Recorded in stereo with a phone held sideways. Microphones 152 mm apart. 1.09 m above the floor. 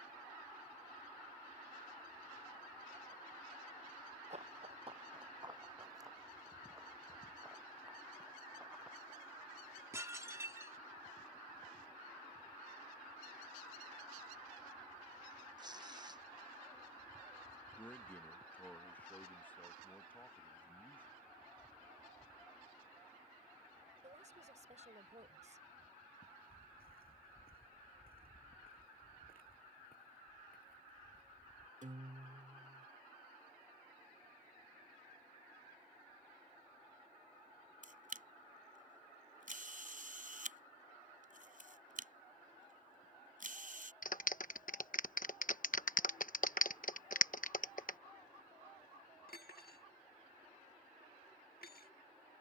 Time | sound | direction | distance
4.3 | running footsteps | 50° right (ahead or behind) | ?
9.9 | dishes clattering | 20° right (ahead or behind) | ?
15.6 | tearing paper | 30° right (ahead or behind) | ?
17.8 | a man speaking | 10° left (ahead or behind) | ?
24.0 | a woman speaking | 50° right (ahead or behind) | ?
26.2 | footsteps | 75° left (ahead or behind) | ?
31.8 | a guitar | 55° right (ahead or behind) | ?
37.8 | a camera shutter | 65° right (ahead or behind) | ?
44.0 | a clap | 65° left (ahead or behind) | ?
49.3 | cutlery clinking | 85° left | ?